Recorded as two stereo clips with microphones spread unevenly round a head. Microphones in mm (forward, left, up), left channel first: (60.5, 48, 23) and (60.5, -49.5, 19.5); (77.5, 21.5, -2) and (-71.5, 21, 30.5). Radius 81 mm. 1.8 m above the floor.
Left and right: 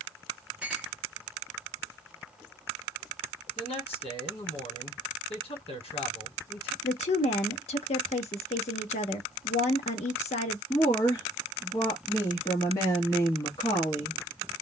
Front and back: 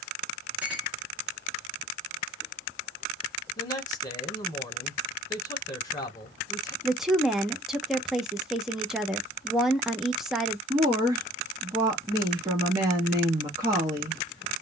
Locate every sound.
0.6 s a clink: 165° right, 1.0 m
3.6 s a man speaking: 70° left, 1.2 m
6.8 s a woman speaking: 100° left, 0.6 m
10.7 s a woman speaking: 135° left, 0.9 m